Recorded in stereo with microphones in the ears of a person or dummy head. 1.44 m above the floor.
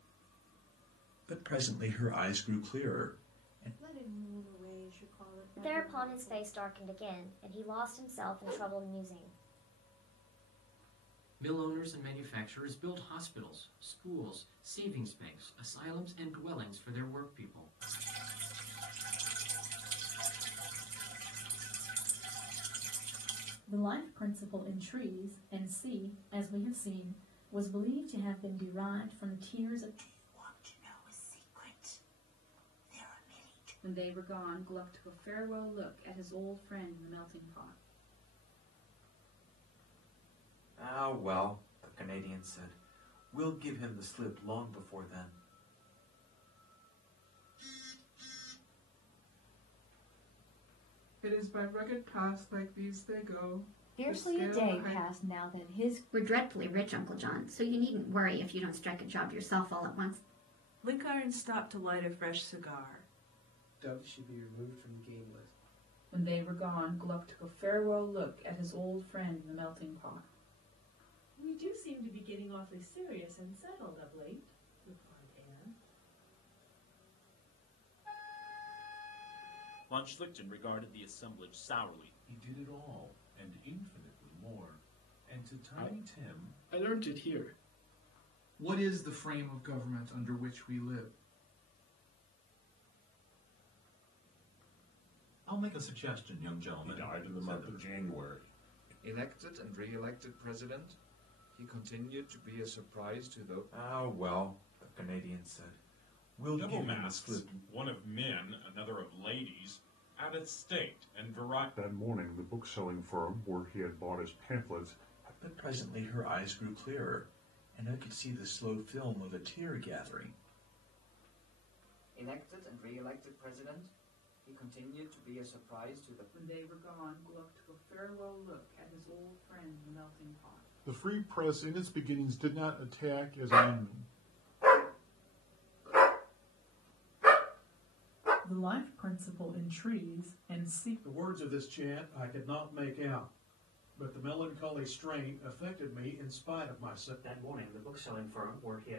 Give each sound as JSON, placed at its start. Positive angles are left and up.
{"t": 1.3, "sound": "a man speaking", "side_deg": -65, "distance_m": 0.7}
{"t": 3.8, "sound": "a woman speaking", "side_deg": -45, "distance_m": 2.5}
{"t": 5.6, "sound": "a woman speaking", "side_deg": -5, "distance_m": 1.2}
{"t": 8.4, "sound": "a whoosh", "side_deg": -15, "distance_m": 3.0}
{"t": 11.4, "sound": "a man speaking", "side_deg": -65, "distance_m": 1.0}
{"t": 17.8, "sound": "dripping", "side_deg": -40, "distance_m": 0.6}
{"t": 23.7, "sound": "a woman speaking", "side_deg": -25, "distance_m": 1.5}
{"t": 30.0, "sound": "whispering", "side_deg": -5, "distance_m": 1.8}
{"t": 33.8, "sound": "a woman speaking", "side_deg": -60, "distance_m": 1.6}
{"t": 40.8, "sound": "a man speaking", "side_deg": -20, "distance_m": 3.0}
{"t": 47.6, "sound": "a phone buzzing", "side_deg": -40, "distance_m": 2.5}
{"t": 51.2, "sound": "a woman speaking", "side_deg": -75, "distance_m": 0.6}
{"t": 54.0, "sound": "a woman speaking", "side_deg": 25, "distance_m": 0.7}
{"t": 56.1, "sound": "a woman speaking", "side_deg": -50, "distance_m": 0.6}
{"t": 60.8, "sound": "a woman speaking", "side_deg": -55, "distance_m": 0.7}
{"t": 63.8, "sound": "a man speaking", "side_deg": -40, "distance_m": 1.8}
{"t": 66.1, "sound": "a woman speaking", "side_deg": -35, "distance_m": 2.0}
{"t": 71.4, "sound": "a woman speaking", "side_deg": -45, "distance_m": 2.0}
{"t": 78.0, "sound": "a flute", "side_deg": -15, "distance_m": 2.5}
{"t": 79.9, "sound": "a man speaking", "side_deg": 40, "distance_m": 0.6}
{"t": 82.3, "sound": "a man speaking", "side_deg": -35, "distance_m": 1.9}
{"t": 85.8, "sound": "a man speaking", "side_deg": 55, "distance_m": 0.6}
{"t": 88.6, "sound": "a man speaking", "side_deg": -65, "distance_m": 1.6}
{"t": 95.5, "sound": "a man speaking", "side_deg": -40, "distance_m": 1.5}
{"t": 96.8, "sound": "a man speaking", "side_deg": 25, "distance_m": 1.0}
{"t": 99.0, "sound": "a man speaking", "side_deg": -55, "distance_m": 0.5}
{"t": 103.7, "sound": "a man speaking", "side_deg": 5, "distance_m": 1.2}
{"t": 106.6, "sound": "a man speaking", "side_deg": 30, "distance_m": 1.0}
{"t": 111.8, "sound": "a man speaking", "side_deg": -10, "distance_m": 0.5}
{"t": 115.4, "sound": "a man speaking", "side_deg": -50, "distance_m": 1.3}
{"t": 122.2, "sound": "a man speaking", "side_deg": -25, "distance_m": 3.0}
{"t": 126.3, "sound": "a woman speaking", "side_deg": -35, "distance_m": 2.5}
{"t": 130.9, "sound": "a man speaking", "side_deg": -20, "distance_m": 0.6}
{"t": 133.5, "sound": "a dog barking", "side_deg": -10, "distance_m": 2.5}
{"t": 138.4, "sound": "a woman speaking", "side_deg": -10, "distance_m": 1.9}
{"t": 141.0, "sound": "a man speaking", "side_deg": -35, "distance_m": 2.0}
{"t": 147.2, "sound": "a man speaking", "side_deg": -30, "distance_m": 3.0}